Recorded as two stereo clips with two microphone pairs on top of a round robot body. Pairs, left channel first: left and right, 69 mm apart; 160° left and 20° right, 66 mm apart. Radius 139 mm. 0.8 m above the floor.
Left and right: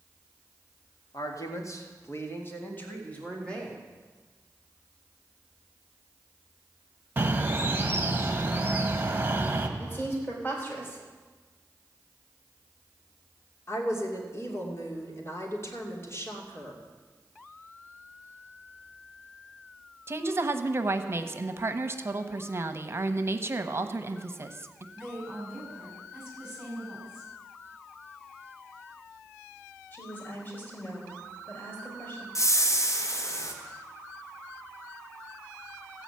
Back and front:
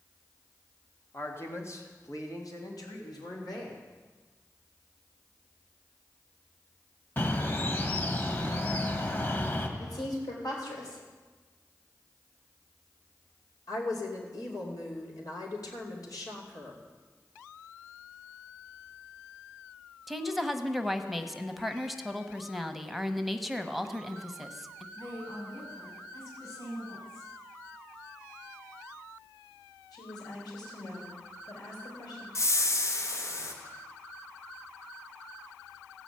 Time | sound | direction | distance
1.1 | a man speaking | 105° left | 2 m
7.2 | a bird | 145° right | 1.5 m
9.8 | a woman speaking | 150° left | 4 m
13.7 | a woman speaking | 140° left | 3 m
20.1 | a woman speaking | 100° right | 1.1 m
24.9 | a woman speaking | 175° right | 6.5 m
29.9 | a woman speaking | 155° left | 4.5 m
32.4 | a whoosh | 125° left | 1.3 m